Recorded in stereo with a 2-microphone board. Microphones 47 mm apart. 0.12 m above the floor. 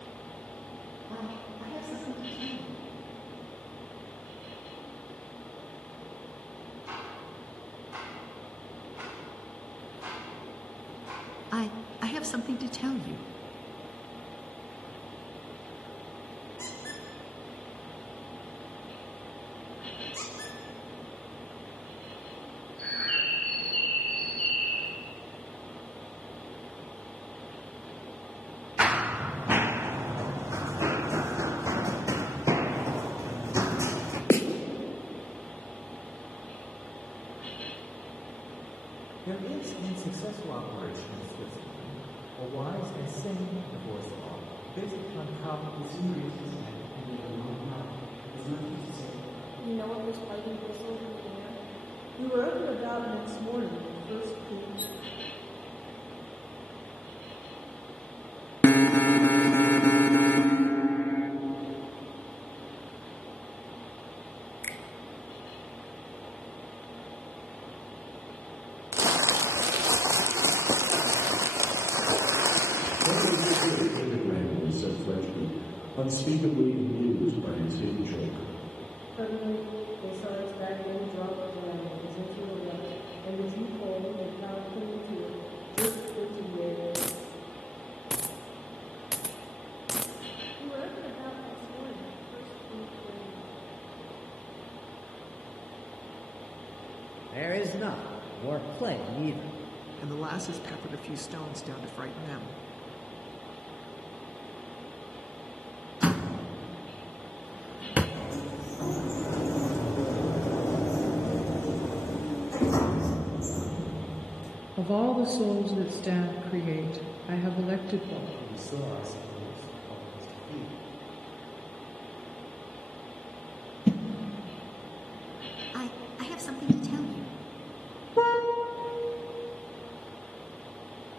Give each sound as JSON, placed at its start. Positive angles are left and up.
{"t": 1.1, "sound": "a woman speaking", "side_deg": -70, "distance_m": 5.5}
{"t": 6.9, "sound": "ticking", "side_deg": -40, "distance_m": 10.0}
{"t": 11.5, "sound": "a woman speaking", "side_deg": 15, "distance_m": 1.1}
{"t": 16.6, "sound": "a squeak", "side_deg": 60, "distance_m": 3.5}
{"t": 22.8, "sound": "a bird", "side_deg": 30, "distance_m": 7.5}
{"t": 28.8, "sound": "running footsteps", "side_deg": -25, "distance_m": 1.2}
{"t": 34.3, "sound": "a snare drum", "side_deg": 55, "distance_m": 1.8}
{"t": 39.2, "sound": "a man speaking", "side_deg": 50, "distance_m": 5.5}
{"t": 45.8, "sound": "a man speaking", "side_deg": -40, "distance_m": 9.5}
{"t": 49.6, "sound": "a woman speaking", "side_deg": -35, "distance_m": 4.0}
{"t": 52.2, "sound": "a woman speaking", "side_deg": -65, "distance_m": 4.0}
{"t": 54.8, "sound": "cutlery clinking", "side_deg": -35, "distance_m": 0.9}
{"t": 58.6, "sound": "an alarm", "side_deg": 45, "distance_m": 1.5}
{"t": 64.6, "sound": "a finger snap", "side_deg": 45, "distance_m": 1.2}
{"t": 68.9, "sound": "crumpling", "side_deg": -70, "distance_m": 1.4}
{"t": 73.0, "sound": "a man speaking", "side_deg": 50, "distance_m": 6.0}
{"t": 79.2, "sound": "a woman speaking", "side_deg": 65, "distance_m": 5.5}
{"t": 85.8, "sound": "a dropped coin", "side_deg": -5, "distance_m": 1.2}
{"t": 90.6, "sound": "a woman speaking", "side_deg": -30, "distance_m": 3.5}
{"t": 97.3, "sound": "a man speaking", "side_deg": 45, "distance_m": 2.0}
{"t": 100.0, "sound": "a woman speaking", "side_deg": 0, "distance_m": 1.5}
{"t": 106.0, "sound": "a door slam", "side_deg": -25, "distance_m": 1.3}
{"t": 108.2, "sound": "a sliding door", "side_deg": 80, "distance_m": 2.5}
{"t": 114.8, "sound": "a woman speaking", "side_deg": -30, "distance_m": 2.5}
{"t": 118.1, "sound": "a man speaking", "side_deg": -70, "distance_m": 5.5}
{"t": 123.9, "sound": "a whoosh", "side_deg": 20, "distance_m": 2.5}
{"t": 125.7, "sound": "a woman speaking", "side_deg": 10, "distance_m": 1.7}
{"t": 128.2, "sound": "a car horn", "side_deg": 80, "distance_m": 3.5}